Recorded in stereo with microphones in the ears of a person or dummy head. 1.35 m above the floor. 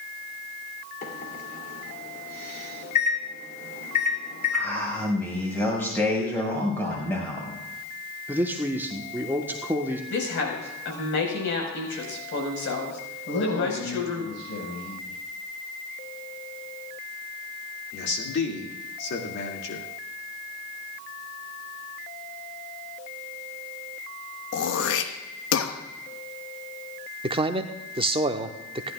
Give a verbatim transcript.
Ah me, those days are all gone now. For this reason, we ought to call these... This habit of making out interests for themselves that most children... Yes, indeed, said the manager. The climate, the soil, the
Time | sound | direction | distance
1.0 | a microwave | 50° left (ahead or behind) | 3 m
4.5 | a man speaking | 10° left (ahead or behind) | 5 m
8.3 | a man speaking | 15° right (ahead or behind) | 1.2 m
10.1 | a woman speaking | 70° left (ahead or behind) | 5 m
13.3 | a woman speaking | 60° left (ahead or behind) | 5.5 m
17.9 | a man speaking | 60° left (ahead or behind) | 2.5 m
24.5 | throat clearing | 75° left (ahead or behind) | 1.3 m
27.2 | a man speaking | 25° right (ahead or behind) | 0.9 m